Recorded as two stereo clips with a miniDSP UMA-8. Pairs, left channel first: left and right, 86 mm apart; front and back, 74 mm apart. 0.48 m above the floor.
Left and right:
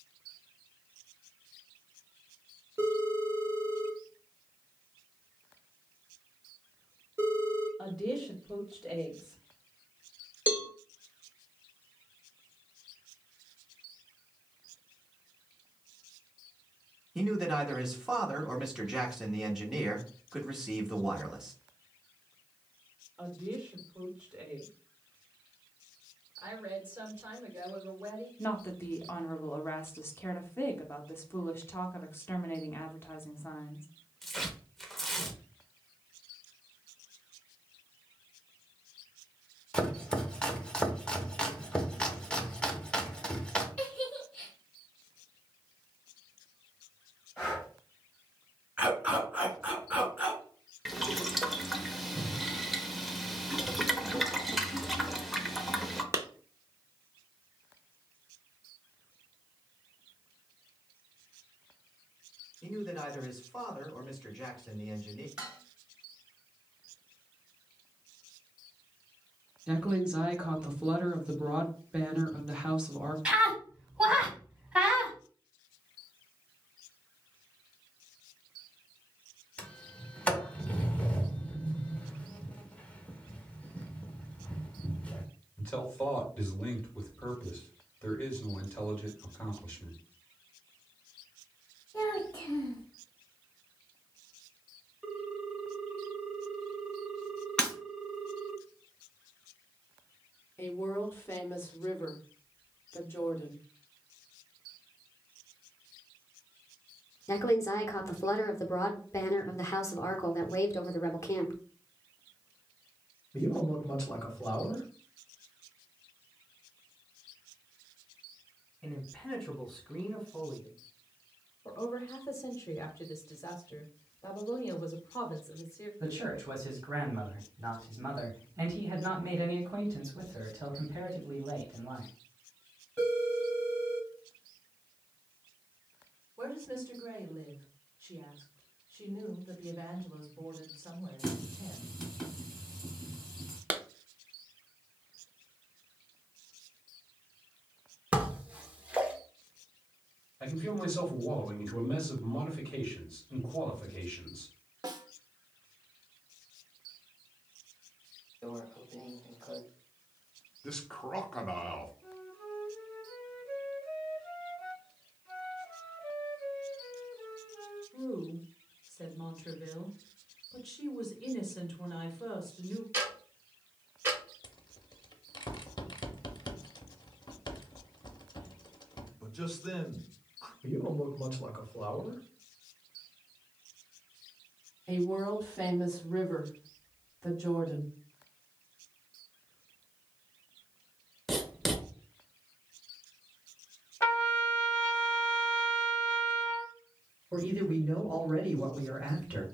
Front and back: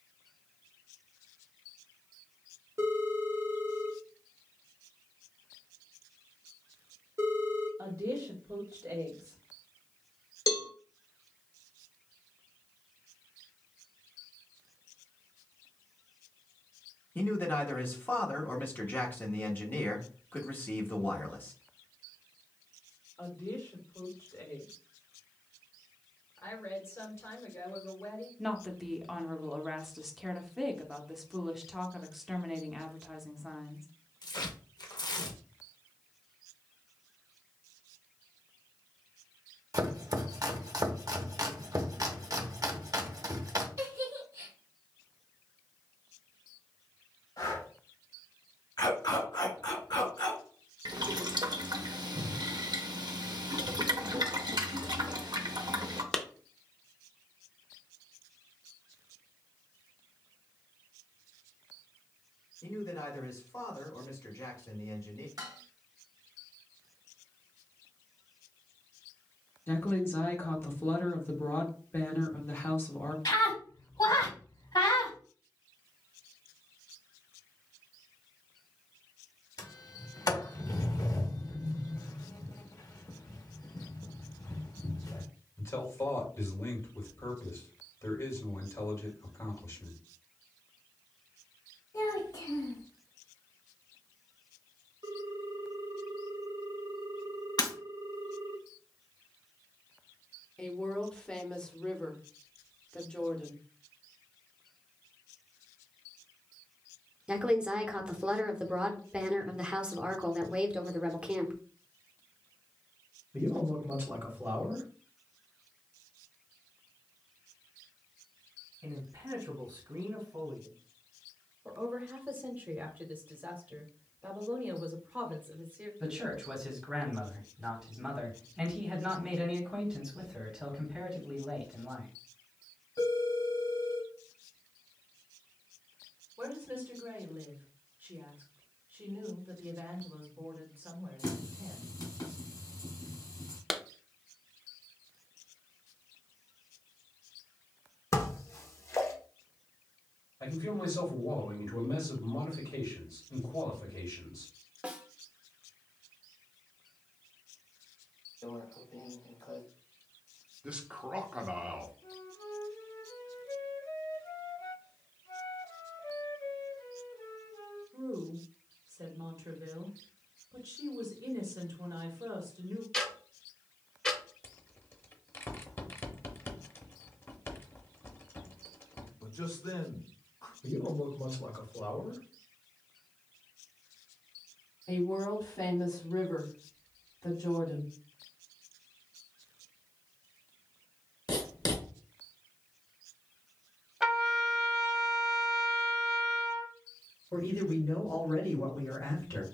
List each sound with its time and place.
2.8 s a phone ringing: 145° right, 1.1 m
7.8 s a woman speaking: 175° right, 1.4 m
10.5 s a cowbell: 25° right, 1.1 m
17.1 s a man speaking: 15° right, 1.1 m
23.2 s a woman speaking: 15° right, 1.8 m
26.4 s a woman speaking: 35° right, 1.5 m
28.4 s a woman speaking: 100° left, 0.7 m
34.2 s tearing paper: 5° left, 0.7 m
39.7 s chopping: 165° left, 0.7 m
43.8 s a giggle: 160° left, 1.4 m
47.4 s breathing: 10° left, 3 m
48.8 s a dog barking: 20° right, 2.5 m
50.9 s boiling: straight behind, 0.6 m
56.1 s a clap: 80° right, 0.6 m
62.6 s a man speaking: straight ahead, 2.5 m
65.4 s dishes clattering: 170° right, 1.8 m
69.7 s a woman speaking: 20° right, 1.0 m
73.2 s a scream: 10° right, 2.5 m
79.6 s a sliding door: 20° left, 0.8 m
85.6 s a man speaking: 20° left, 2.0 m
91.9 s a child speaking: 15° left, 2.0 m
95.0 s a ringtone: straight behind, 0.7 m
97.6 s breaking glass: 10° left, 3 m
100.6 s a woman speaking: 65° left, 1.0 m
107.3 s a woman speaking: 115° left, 0.8 m
113.3 s a man speaking: 155° left, 1.6 m
118.8 s a man speaking: 170° left, 2 m
121.7 s a woman speaking: 125° left, 0.9 m
126.0 s a man speaking: 105° right, 1.6 m
133.0 s a phone ringing: 15° left, 2.5 m
136.4 s a woman speaking: 135° right, 1.6 m
141.2 s a running tap: 5° left, 1.9 m
143.7 s a clap: 100° right, 0.5 m
148.1 s dishes clattering: 25° right, 0.7 m
150.4 s a man speaking: 15° left, 2.5 m
154.8 s a snare drum: 115° right, 0.6 m
158.4 s a microwave: 10° left, 1.6 m
160.6 s a man speaking: 155° left, 0.7 m
162.0 s a flute: 5° left, 1.4 m
167.9 s a woman speaking: 175° left, 1.3 m
172.9 s ticking: 70° right, 1.4 m
174.4 s a rattle: 55° left, 0.6 m
179.2 s a man speaking: straight ahead, 1.9 m
180.6 s a man speaking: 15° left, 1.6 m
184.9 s a woman speaking: straight ahead, 2 m
191.3 s writing: straight ahead, 1.0 m
194.0 s a trumpet: 115° left, 1.4 m
197.3 s a man speaking: 20° right, 1.9 m